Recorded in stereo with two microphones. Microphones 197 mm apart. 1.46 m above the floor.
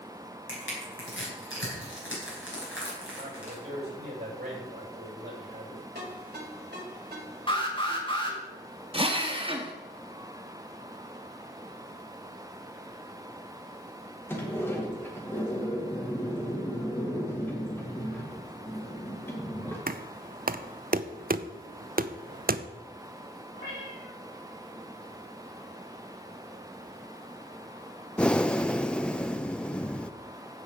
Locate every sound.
0.5 s crushing: 80° left, 5 m
3.2 s a man speaking: 55° right (ahead or behind), 6.5 m
6.0 s a ringtone: 55° right (ahead or behind), 6.5 m
7.5 s an alarm: 25° left (ahead or behind), 2.5 m
8.9 s a drill: 30° right (ahead or behind), 1.5 m
14.3 s a sliding door: 10° left (ahead or behind), 2.5 m
19.9 s knocking: 45° right (ahead or behind), 0.6 m
23.5 s a cat meowing: 60° left (ahead or behind), 5 m
28.2 s breathing: 5° left (ahead or behind), 0.5 m